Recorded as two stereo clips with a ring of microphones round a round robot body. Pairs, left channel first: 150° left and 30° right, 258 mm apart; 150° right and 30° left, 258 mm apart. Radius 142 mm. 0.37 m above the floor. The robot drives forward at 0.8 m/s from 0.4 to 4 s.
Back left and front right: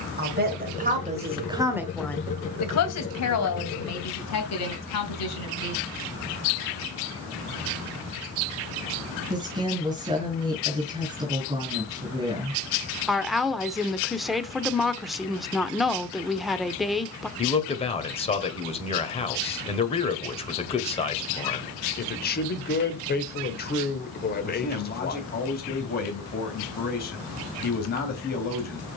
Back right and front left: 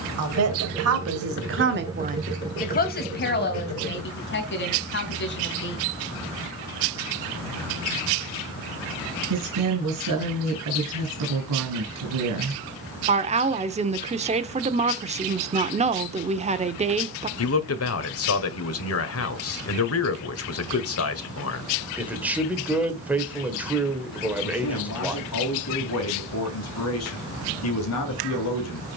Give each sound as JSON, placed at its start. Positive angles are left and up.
{"t": 0.2, "sound": "a woman speaking", "azimuth_deg": 20, "distance_m": 1.9}
{"t": 2.6, "sound": "a woman speaking", "azimuth_deg": 155, "distance_m": 2.5}
{"t": 9.3, "sound": "a woman speaking", "azimuth_deg": 45, "distance_m": 3.0}
{"t": 13.1, "sound": "a woman speaking", "azimuth_deg": 60, "distance_m": 0.9}
{"t": 17.4, "sound": "a man speaking", "azimuth_deg": -145, "distance_m": 1.7}
{"t": 22.0, "sound": "a man speaking", "azimuth_deg": 115, "distance_m": 1.9}
{"t": 24.4, "sound": "a man speaking", "azimuth_deg": -160, "distance_m": 3.0}